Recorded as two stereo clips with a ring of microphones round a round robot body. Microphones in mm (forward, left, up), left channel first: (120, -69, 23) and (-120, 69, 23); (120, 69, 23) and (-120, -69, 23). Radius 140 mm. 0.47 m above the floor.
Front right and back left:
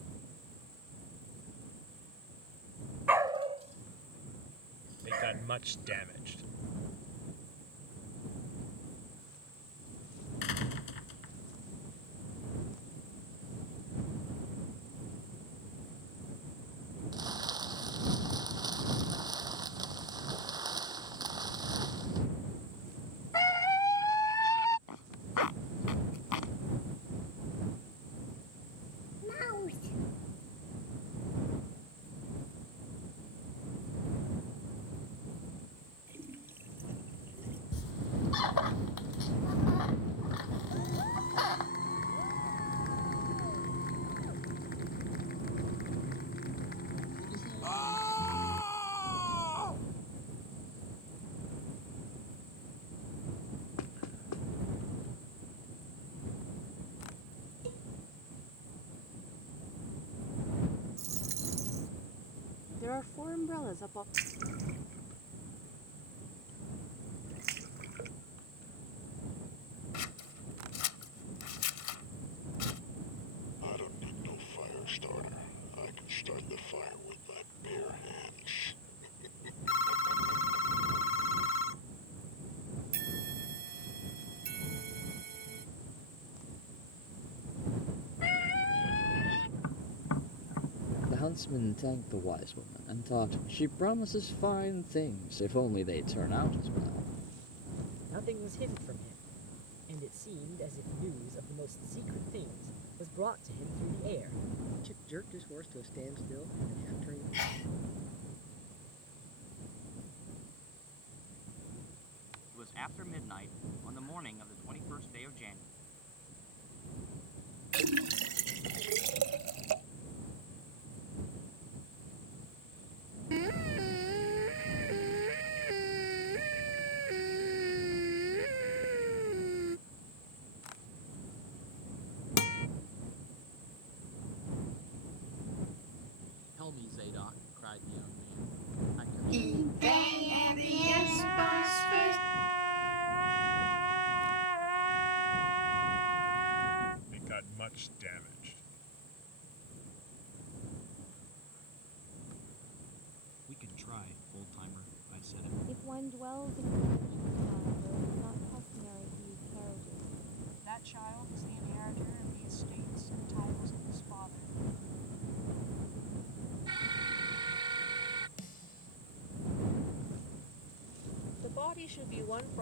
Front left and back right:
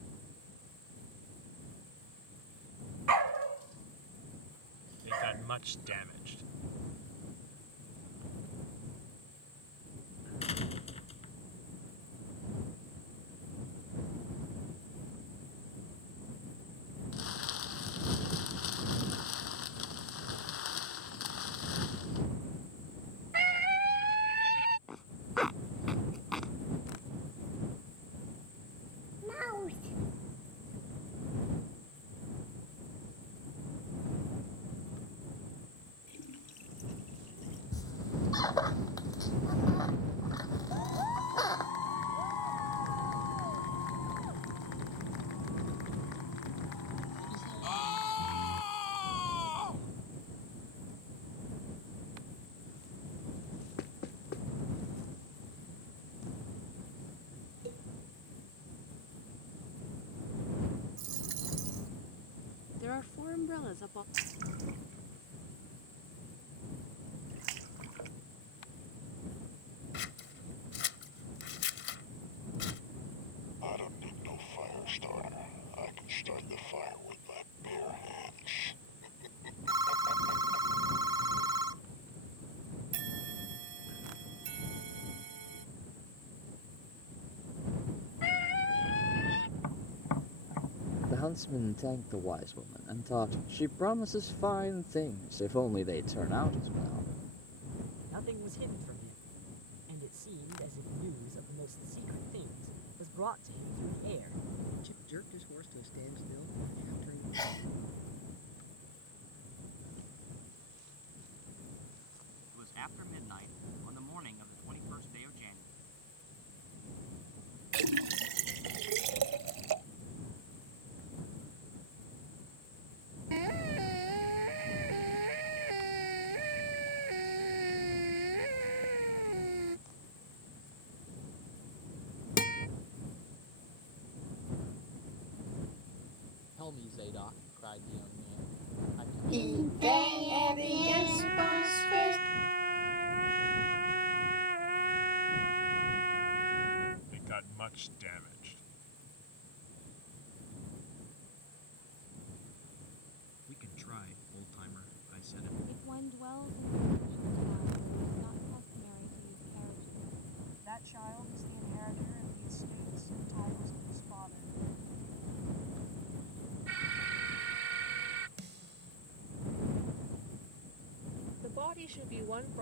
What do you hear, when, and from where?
3.1 s a dog barking: 125° right; by 6.0 s 150° right
5.0 s a man speaking: 160° right
10.4 s a door slam: 40° right
17.1 s crumpling: 75° left
23.3 s a scream: 105° right
24.9 s a zipper: 60° right
29.2 s a child speaking: 65° right
36.1 s a splash: 65° left
37.7 s a squeak: 50° right
40.7 s a clap: 30° left
47.6 s a scream: 50° left
53.8 s knocking: 20° right
57.6 s a cowbell: 155° left
61.0 s a dropped coin: 140° right
62.8 s a woman speaking: 45° left
64.1 s a splash: 155° right
69.9 s scissors: 15° right
73.6 s laughter: 15° left
79.7 s a phone ringing: 75° right
82.9 s a bell: 150° right
88.2 s a scream: straight ahead
89.6 s tapping: 10° left
91.1 s a man speaking: 40° right
98.1 s a man speaking: 160° right
104.8 s a man speaking: 55° left
107.3 s a sneeze: 45° right
112.5 s a man speaking: 115° right
117.7 s a splash: 170° right
123.3 s a squeak: 165° right
132.4 s a guitar: 25° right
136.6 s a man speaking: 105° left
139.3 s singing: 140° left
141.2 s a trumpet: 150° left
147.1 s a man speaking: 25° left
153.5 s a man speaking: 80° left
155.7 s a woman speaking: 65° left
160.6 s a woman speaking: 130° left
166.7 s an alarm: 140° right
168.4 s a snare drum: 95° right
171.4 s a woman speaking: 90° right